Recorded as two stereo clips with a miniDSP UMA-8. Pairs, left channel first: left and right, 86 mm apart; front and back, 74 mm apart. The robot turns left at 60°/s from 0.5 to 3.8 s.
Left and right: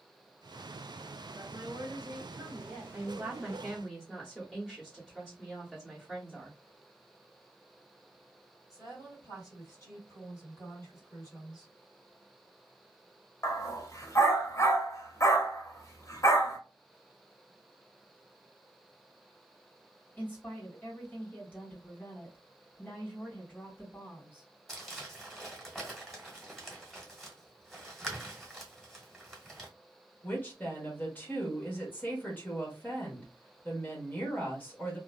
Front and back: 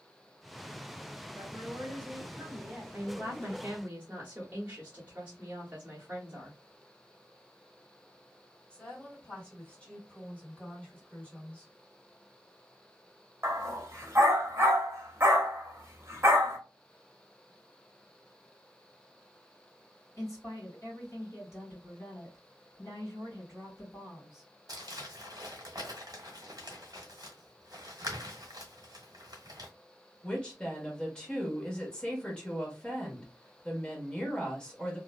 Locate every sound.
1.4 s a woman speaking: 105° right, 1.5 m; by 2.8 s 165° left, 1.5 m
2.9 s a woman speaking: 155° right, 1.1 m; by 6.6 s 150° left, 1.1 m
8.7 s a woman speaking: 70° left, 1.8 m
13.4 s a dog barking: 135° left, 0.6 m
20.2 s a woman speaking: 35° left, 1.8 m
24.7 s crumpling: straight behind, 1.1 m
30.2 s a woman speaking: 60° left, 1.0 m